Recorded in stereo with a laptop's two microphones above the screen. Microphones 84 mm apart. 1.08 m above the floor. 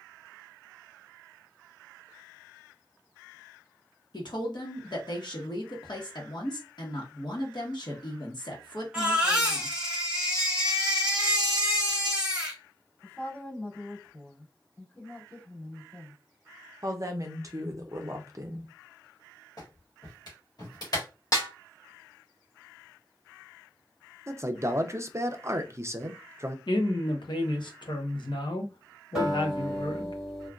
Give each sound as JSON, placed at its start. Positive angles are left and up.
{"t": 4.1, "sound": "a woman speaking", "side_deg": 60, "distance_m": 0.9}
{"t": 8.9, "sound": "a baby crying", "side_deg": -15, "distance_m": 1.5}
{"t": 13.0, "sound": "a woman speaking", "side_deg": 15, "distance_m": 2.0}
{"t": 16.8, "sound": "a woman speaking", "side_deg": -40, "distance_m": 0.5}
{"t": 19.6, "sound": "a clap", "side_deg": 50, "distance_m": 1.4}
{"t": 21.3, "sound": "a snare drum", "side_deg": 40, "distance_m": 0.9}
{"t": 24.3, "sound": "a man speaking", "side_deg": -35, "distance_m": 0.5}
{"t": 26.7, "sound": "a woman speaking", "side_deg": 70, "distance_m": 0.7}
{"t": 29.1, "sound": "a guitar", "side_deg": -10, "distance_m": 1.6}